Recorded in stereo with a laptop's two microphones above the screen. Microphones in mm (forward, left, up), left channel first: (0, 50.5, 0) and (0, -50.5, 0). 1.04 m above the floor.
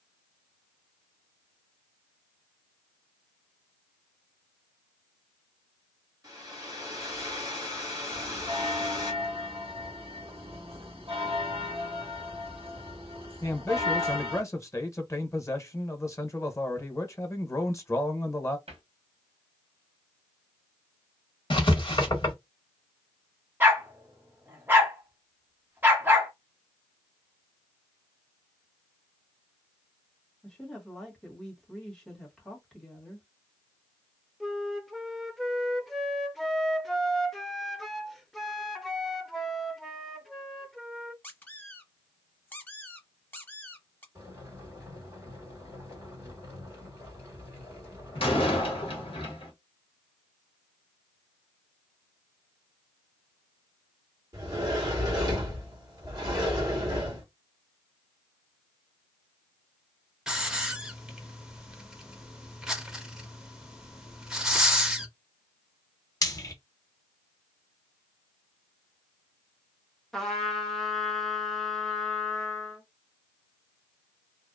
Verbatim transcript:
The ambitious and aggressive states obtained possession of the central authority, which, having grown strong in the last I should have liked that we three should have talked together.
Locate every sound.
6.2 s a hair dryer: 35° right (ahead or behind), 1.2 m
8.1 s a bell: 65° right (ahead or behind), 1.3 m
13.4 s a man speaking: 30° left (ahead or behind), 0.8 m
18.7 s a cupboard door: 80° right, 1.3 m
21.5 s writing: 50° left (ahead or behind), 1.1 m
23.6 s a dog barking: 20° right (ahead or behind), 0.7 m
30.4 s a woman speaking: 5° left (ahead or behind), 1.1 m
34.4 s a flute: centre (ahead or behind), 0.5 m
41.2 s a squeak: 20° left (ahead or behind), 0.7 m
44.1 s boiling: 30° right (ahead or behind), 1.8 m
48.1 s a door slam: 60° left (ahead or behind), 0.8 m
54.3 s a sliding door: 35° right (ahead or behind), 1.5 m
60.3 s a hiss: 5° right (ahead or behind), 0.7 m
66.2 s frying: 35° left (ahead or behind), 0.7 m
70.1 s a trumpet: 5° left (ahead or behind), 0.6 m